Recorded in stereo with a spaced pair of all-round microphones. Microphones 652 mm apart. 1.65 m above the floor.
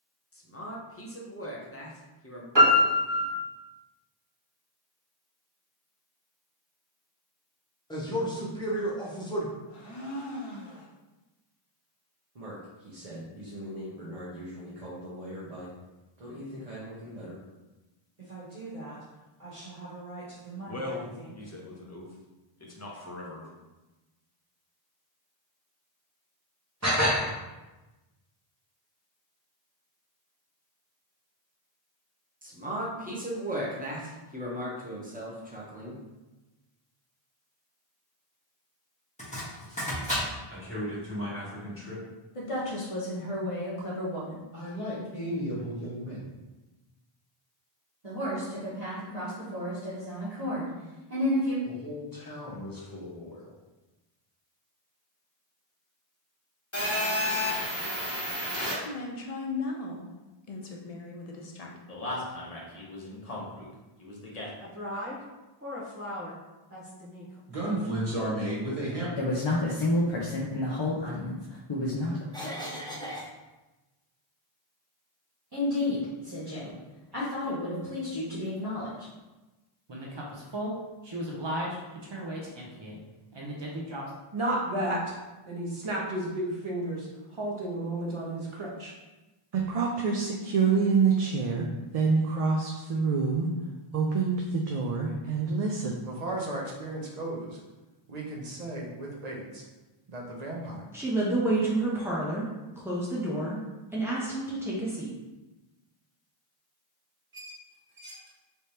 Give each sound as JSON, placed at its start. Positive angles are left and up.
{"t": 0.3, "sound": "a man speaking", "side_deg": 20, "distance_m": 0.7}
{"t": 2.5, "sound": "a piano", "side_deg": -30, "distance_m": 1.1}
{"t": 7.9, "sound": "a man speaking", "side_deg": 5, "distance_m": 0.9}
{"t": 9.7, "sound": "a blender", "side_deg": 25, "distance_m": 1.0}
{"t": 12.3, "sound": "a man speaking", "side_deg": -70, "distance_m": 0.9}
{"t": 18.2, "sound": "a woman speaking", "side_deg": -75, "distance_m": 1.2}
{"t": 20.7, "sound": "a man speaking", "side_deg": 25, "distance_m": 0.6}
{"t": 26.8, "sound": "dishes clattering", "side_deg": -25, "distance_m": 1.1}
{"t": 32.4, "sound": "a man speaking", "side_deg": -15, "distance_m": 0.7}
{"t": 39.2, "sound": "chopping", "side_deg": 10, "distance_m": 1.3}
{"t": 40.5, "sound": "a man speaking", "side_deg": 20, "distance_m": 1.9}
{"t": 42.4, "sound": "a woman speaking", "side_deg": 55, "distance_m": 1.0}
{"t": 44.5, "sound": "a man speaking", "side_deg": 25, "distance_m": 1.3}
{"t": 48.0, "sound": "a woman speaking", "side_deg": -65, "distance_m": 1.4}
{"t": 51.6, "sound": "a man speaking", "side_deg": 30, "distance_m": 0.9}
{"t": 56.7, "sound": "a phone buzzing", "side_deg": 20, "distance_m": 0.9}
{"t": 58.9, "sound": "a woman speaking", "side_deg": 65, "distance_m": 0.7}
{"t": 61.9, "sound": "a man speaking", "side_deg": 70, "distance_m": 1.1}
{"t": 64.6, "sound": "a woman speaking", "side_deg": -20, "distance_m": 0.8}
{"t": 67.5, "sound": "a man speaking", "side_deg": -60, "distance_m": 1.3}
{"t": 69.2, "sound": "a man speaking", "side_deg": 45, "distance_m": 0.5}
{"t": 72.3, "sound": "a cough", "side_deg": 5, "distance_m": 0.7}
{"t": 75.5, "sound": "a woman speaking", "side_deg": -35, "distance_m": 1.0}
{"t": 79.9, "sound": "a man speaking", "side_deg": -45, "distance_m": 0.6}
{"t": 84.3, "sound": "a woman speaking", "side_deg": -50, "distance_m": 0.9}
{"t": 89.5, "sound": "a woman speaking", "side_deg": -65, "distance_m": 0.5}
{"t": 96.0, "sound": "a man speaking", "side_deg": -80, "distance_m": 0.8}
{"t": 100.9, "sound": "a woman speaking", "side_deg": -5, "distance_m": 0.5}
{"t": 107.3, "sound": "a squeak", "side_deg": -50, "distance_m": 0.7}